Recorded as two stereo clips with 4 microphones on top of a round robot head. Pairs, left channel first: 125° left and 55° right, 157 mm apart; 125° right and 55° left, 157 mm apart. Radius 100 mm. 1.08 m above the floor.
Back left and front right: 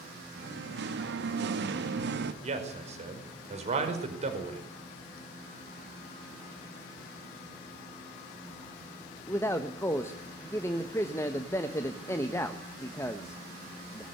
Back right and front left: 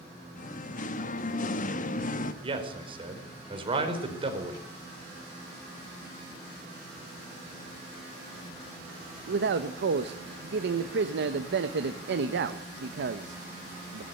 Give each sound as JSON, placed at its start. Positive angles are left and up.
{"t": 0.3, "sound": "singing", "azimuth_deg": -80, "distance_m": 1.3}
{"t": 2.4, "sound": "a man speaking", "azimuth_deg": -5, "distance_m": 4.5}
{"t": 9.3, "sound": "a man speaking", "azimuth_deg": 50, "distance_m": 1.2}